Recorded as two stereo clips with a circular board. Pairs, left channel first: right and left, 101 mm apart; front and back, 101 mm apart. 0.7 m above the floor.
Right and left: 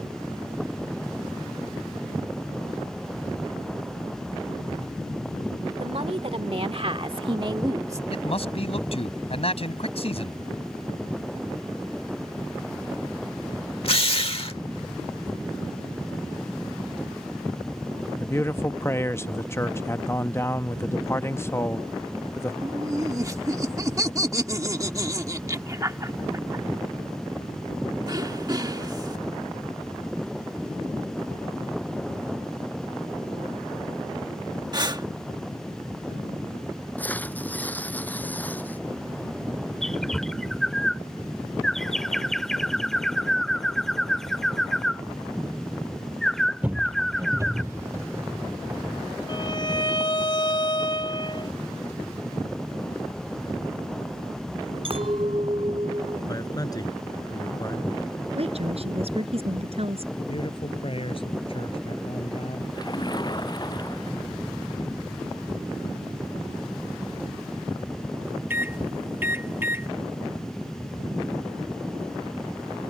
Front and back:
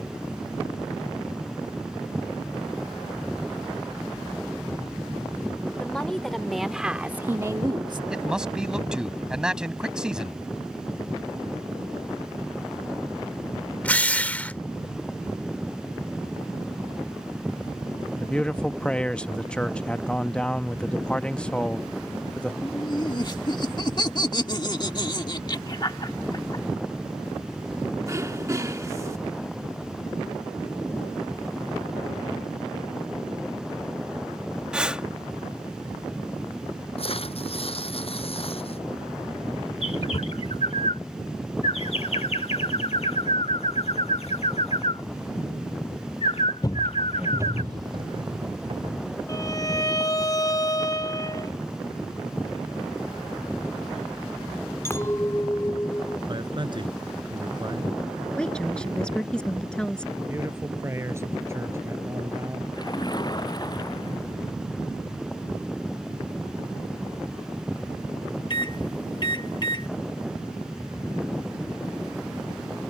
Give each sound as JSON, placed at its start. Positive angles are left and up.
{"t": 5.8, "sound": "a woman speaking", "azimuth_deg": 80}
{"t": 8.1, "sound": "a man speaking", "azimuth_deg": -95}
{"t": 13.8, "sound": "a drill", "azimuth_deg": -75}
{"t": 18.2, "sound": "a man speaking", "azimuth_deg": -70}
{"t": 22.6, "sound": "laughter", "azimuth_deg": 40}
{"t": 28.1, "sound": "throat clearing", "azimuth_deg": 130}
{"t": 34.7, "sound": "breathing", "azimuth_deg": 105}
{"t": 37.0, "sound": "tearing paper", "azimuth_deg": -15}
{"t": 39.8, "sound": "a bird", "azimuth_deg": -5}
{"t": 46.6, "sound": "footsteps", "azimuth_deg": 20}
{"t": 49.3, "sound": "a violin", "azimuth_deg": -50}
{"t": 54.9, "sound": "a clink", "azimuth_deg": 65}
{"t": 56.3, "sound": "a man speaking", "azimuth_deg": -140}
{"t": 58.4, "sound": "a woman speaking", "azimuth_deg": 80}
{"t": 60.2, "sound": "a man speaking", "azimuth_deg": -115}
{"t": 62.7, "sound": "a splash", "azimuth_deg": -45}
{"t": 68.5, "sound": "a microwave", "azimuth_deg": 25}